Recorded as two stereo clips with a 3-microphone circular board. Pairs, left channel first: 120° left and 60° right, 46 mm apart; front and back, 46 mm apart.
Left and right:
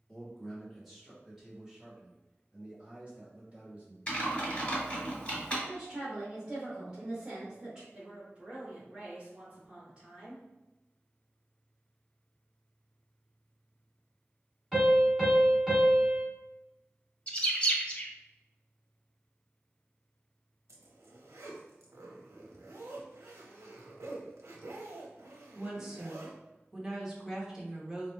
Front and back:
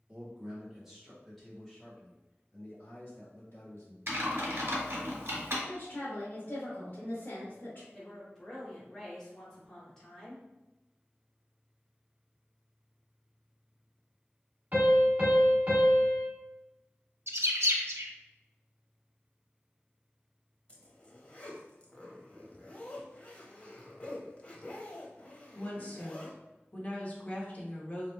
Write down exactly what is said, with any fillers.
Old ground had struck the table sharply, and the eyes that looked out of his mouth. Trench traveling is difficult in the sense that they were a brilliant race once upon a time. Once, sir, when I was grafting a road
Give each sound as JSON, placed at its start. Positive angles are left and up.
{"t": 0.1, "sound": "a man speaking", "azimuth_deg": -175, "distance_m": 1.2}
{"t": 4.1, "sound": "typing on a keyboard", "azimuth_deg": 180, "distance_m": 1.2}
{"t": 5.7, "sound": "a woman speaking", "azimuth_deg": 10, "distance_m": 1.1}
{"t": 7.9, "sound": "a woman speaking", "azimuth_deg": -65, "distance_m": 1.4}
{"t": 14.7, "sound": "a piano", "azimuth_deg": -150, "distance_m": 1.7}
{"t": 17.3, "sound": "a bird", "azimuth_deg": -175, "distance_m": 0.5}
{"t": 20.7, "sound": "a zipper", "azimuth_deg": -65, "distance_m": 0.6}
{"t": 25.6, "sound": "a woman speaking", "azimuth_deg": 10, "distance_m": 0.8}